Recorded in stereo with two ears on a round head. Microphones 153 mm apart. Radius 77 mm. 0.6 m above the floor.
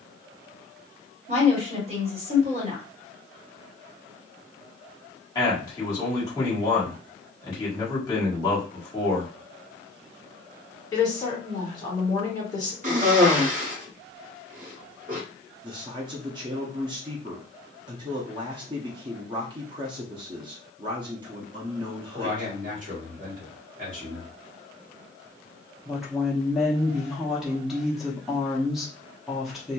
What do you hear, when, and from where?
1.3 s a woman speaking: 40° right (ahead or behind), 1.5 m
5.3 s a man speaking: 20° left (ahead or behind), 1.6 m
10.9 s a woman speaking: 25° left (ahead or behind), 1.7 m
12.8 s a cough: 50° right (ahead or behind), 1.2 m
15.6 s a man speaking: 25° right (ahead or behind), 0.6 m
22.1 s a man speaking: 50° right (ahead or behind), 1.7 m
25.9 s a woman speaking: centre (ahead or behind), 0.9 m